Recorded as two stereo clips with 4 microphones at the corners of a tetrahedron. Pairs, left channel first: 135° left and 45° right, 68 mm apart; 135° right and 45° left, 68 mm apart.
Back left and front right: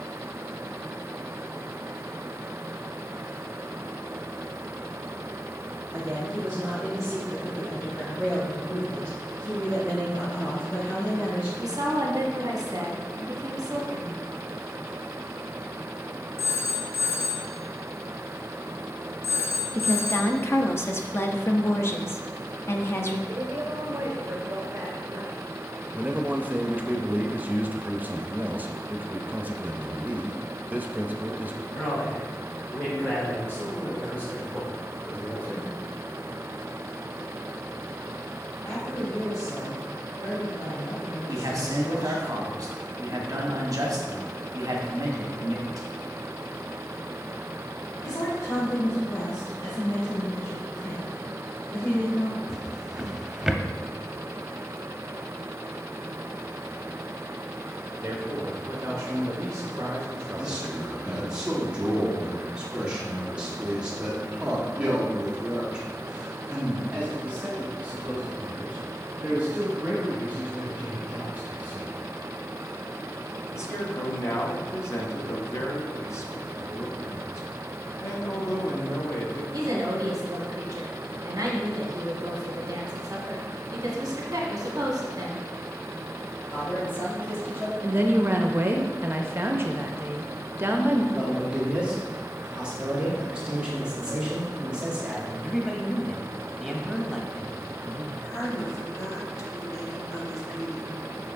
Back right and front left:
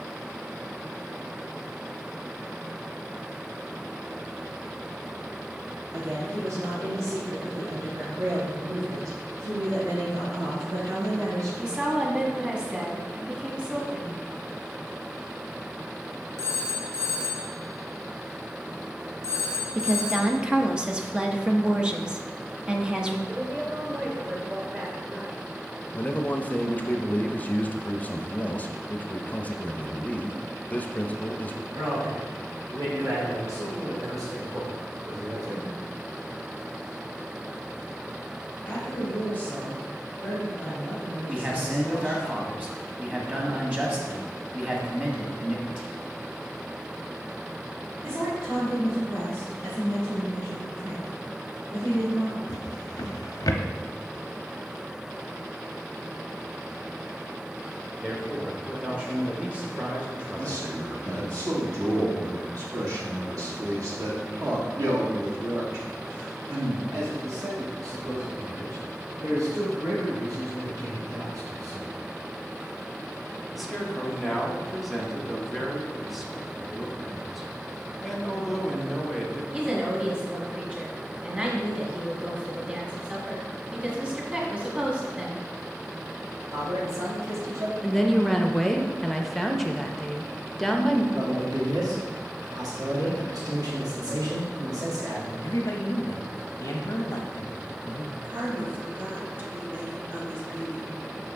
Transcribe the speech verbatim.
Again, he was not in the secret of the Underground Railroad movement, theory that many cut off, but how they managed. You saw I meant what I said. I became a slogan. Because Don Carlos has fled from Borges and has. Whenever one thing which we believe is used to prove something else, which we consequently believe, this principle is. Right. Maybe that makes a little considerable. After a year or so, we have sinned with our fathers. We have done unjustly. We have committed iniquity. Is that John given to Christ as a mental image of prayer? That he did not. Therefore, without showing the least surprise or trouble, had so droll an expression on his face that Hawk yelled with rapture. And as it was said in the supposed conviction, there is still greater reason for the king not to be saved. The Scarecrow now presented a very respectable appearance, and although in no way he's an odious little creature, and I knew that he would go for the dance and supper, because Mister Peck was opposed to them. Father and son kissed each other. And then you ran away, and I found you that day, down by well, what did this? Hostility, distinguishing the sensation, in the sense that everybody knew him. The Emperor liked him. Carlos forgot to be made on his beauty.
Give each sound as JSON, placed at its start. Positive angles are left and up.
{"t": 5.9, "sound": "a woman speaking", "azimuth_deg": 15, "distance_m": 1.8}
{"t": 11.6, "sound": "a woman speaking", "azimuth_deg": -25, "distance_m": 1.6}
{"t": 16.4, "sound": "a phone ringing", "azimuth_deg": 10, "distance_m": 1.1}
{"t": 19.8, "sound": "a woman speaking", "azimuth_deg": 120, "distance_m": 0.7}
{"t": 23.3, "sound": "a woman speaking", "azimuth_deg": -10, "distance_m": 1.3}
{"t": 25.9, "sound": "a man speaking", "azimuth_deg": -90, "distance_m": 0.6}
{"t": 31.7, "sound": "a man speaking", "azimuth_deg": 80, "distance_m": 2.5}
{"t": 38.6, "sound": "a woman speaking", "azimuth_deg": 165, "distance_m": 3.0}
{"t": 41.3, "sound": "a man speaking", "azimuth_deg": -20, "distance_m": 1.7}
{"t": 48.0, "sound": "a woman speaking", "azimuth_deg": 105, "distance_m": 2.5}
{"t": 52.5, "sound": "a drawer", "azimuth_deg": -130, "distance_m": 0.6}
{"t": 58.0, "sound": "a man speaking", "azimuth_deg": -15, "distance_m": 1.0}
{"t": 60.4, "sound": "a man speaking", "azimuth_deg": 30, "distance_m": 2.0}
{"t": 66.9, "sound": "a man speaking", "azimuth_deg": 20, "distance_m": 2.5}
{"t": 73.5, "sound": "a man speaking", "azimuth_deg": 135, "distance_m": 1.1}
{"t": 79.5, "sound": "a woman speaking", "azimuth_deg": -25, "distance_m": 1.5}
{"t": 86.5, "sound": "a man speaking", "azimuth_deg": 85, "distance_m": 2.0}
{"t": 87.8, "sound": "a woman speaking", "azimuth_deg": -50, "distance_m": 0.7}
{"t": 91.1, "sound": "a man speaking", "azimuth_deg": 30, "distance_m": 1.7}
{"t": 95.4, "sound": "a man speaking", "azimuth_deg": -150, "distance_m": 0.8}
{"t": 98.1, "sound": "a woman speaking", "azimuth_deg": 105, "distance_m": 1.6}